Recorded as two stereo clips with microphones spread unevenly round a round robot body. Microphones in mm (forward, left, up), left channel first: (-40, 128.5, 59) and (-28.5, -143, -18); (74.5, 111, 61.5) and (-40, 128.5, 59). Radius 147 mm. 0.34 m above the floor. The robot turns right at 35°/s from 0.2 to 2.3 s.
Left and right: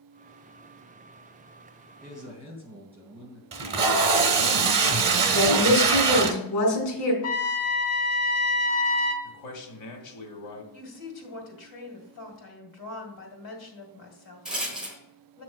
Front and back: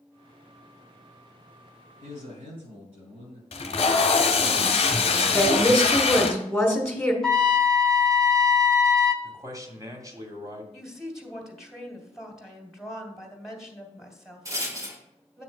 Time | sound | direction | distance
2.0 | a man speaking | 175° right | 3 m
3.5 | tape being pulled | 35° right | 0.8 m
5.3 | a woman speaking | 75° left | 2 m
7.2 | a trumpet | 75° left | 1.0 m
9.2 | a man speaking | 115° left | 2.0 m
10.7 | a woman speaking | 85° left | 2 m
14.4 | a rattle | 150° right | 1.3 m